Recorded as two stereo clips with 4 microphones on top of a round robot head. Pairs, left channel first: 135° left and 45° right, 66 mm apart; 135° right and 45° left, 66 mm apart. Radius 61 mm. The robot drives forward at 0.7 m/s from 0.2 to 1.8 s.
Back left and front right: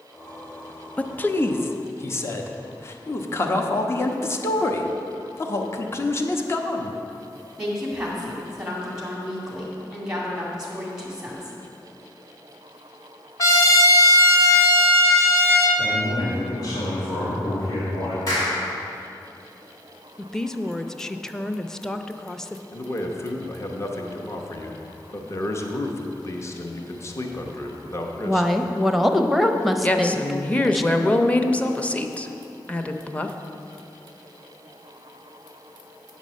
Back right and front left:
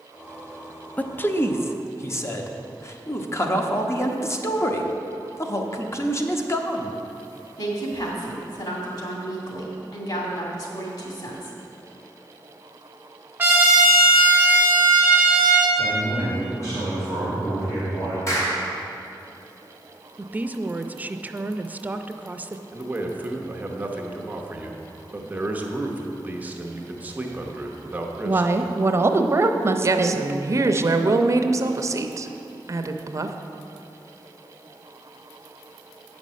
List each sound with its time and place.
1.0 s a man speaking: 175° right, 0.6 m; by 7.0 s straight behind, 1.0 m
7.6 s a woman speaking: 125° right, 2.5 m
13.4 s a trumpet: 110° left, 1.6 m
15.8 s a man speaking: 175° left, 3 m
18.3 s a clap: 175° left, 2.5 m
20.2 s a woman speaking: 65° left, 0.5 m
22.7 s a man speaking: 105° left, 1.0 m
28.2 s a woman speaking: 45° left, 0.7 m
29.8 s a woman speaking: 70° left, 0.7 m